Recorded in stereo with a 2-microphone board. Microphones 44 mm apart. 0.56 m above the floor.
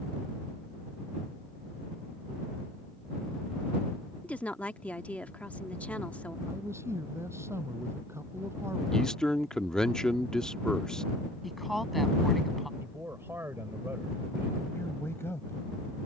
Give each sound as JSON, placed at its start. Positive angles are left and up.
{"t": 4.2, "sound": "a woman speaking", "side_deg": 30}
{"t": 6.5, "sound": "a man speaking", "side_deg": -75}
{"t": 8.9, "sound": "a man speaking", "side_deg": 10}
{"t": 11.4, "sound": "a woman speaking", "side_deg": 5}
{"t": 12.8, "sound": "a man speaking", "side_deg": -70}
{"t": 14.8, "sound": "a man speaking", "side_deg": 75}